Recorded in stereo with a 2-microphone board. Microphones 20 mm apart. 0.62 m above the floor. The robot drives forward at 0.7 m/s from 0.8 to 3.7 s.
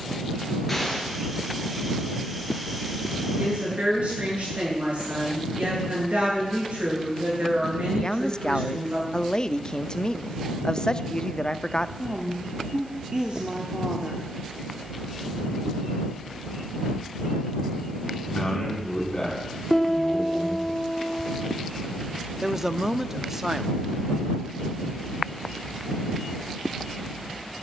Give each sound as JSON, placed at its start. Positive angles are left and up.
{"t": 0.7, "sound": "an explosion", "side_deg": 5, "distance_m": 5.0}
{"t": 3.4, "sound": "a woman speaking", "side_deg": -70, "distance_m": 9.5}
{"t": 8.0, "sound": "a man speaking", "side_deg": 35, "distance_m": 0.6}
{"t": 12.0, "sound": "a woman speaking", "side_deg": -40, "distance_m": 1.7}
{"t": 18.2, "sound": "a man speaking", "side_deg": 25, "distance_m": 7.0}
{"t": 19.7, "sound": "a piano", "side_deg": 20, "distance_m": 6.0}
{"t": 22.4, "sound": "a man speaking", "side_deg": -20, "distance_m": 0.8}